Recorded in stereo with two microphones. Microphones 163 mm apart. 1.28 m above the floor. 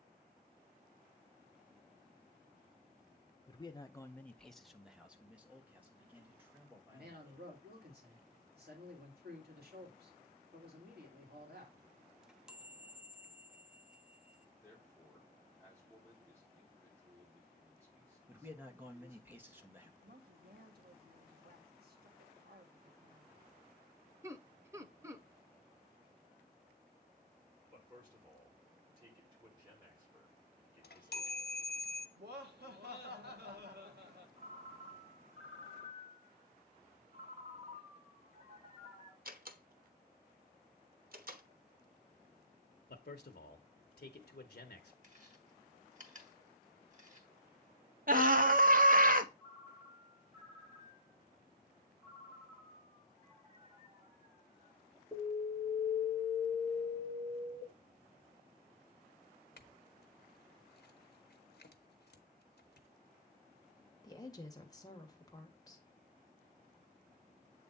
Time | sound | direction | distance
3.5 | a man speaking | 25° left (ahead or behind) | 0.6 m
6.9 | a man speaking | 70° right (ahead or behind) | 2 m
12.2 | a chime | 5° right (ahead or behind) | 0.5 m
14.6 | a man speaking | 20° right (ahead or behind) | 4 m
18.3 | a man speaking | 15° right (ahead or behind) | 1.2 m
20.0 | a woman speaking | 65° right (ahead or behind) | 1.5 m
24.2 | laughter | 15° right (ahead or behind) | 0.7 m
27.7 | a man speaking | 25° right (ahead or behind) | 5.5 m
30.8 | a chime | 80° left | 0.9 m
32.2 | laughter | 80° right | 1.3 m
34.4 | a ringtone | 35° right (ahead or behind) | 1.7 m
39.2 | a door slam | 60° right (ahead or behind) | 1.0 m
42.9 | a man speaking | 80° left | 0.8 m
45.0 | chewing | 50° right (ahead or behind) | 1.6 m
48.1 | a scream | 55° right (ahead or behind) | 0.9 m
49.4 | a ringtone | 25° right (ahead or behind) | 2.5 m
55.1 | an alarm | 10° right (ahead or behind) | 4.5 m
59.6 | a clink | 75° left (ahead or behind) | 0.9 m
64.0 | a woman speaking | 20° left (ahead or behind) | 1.3 m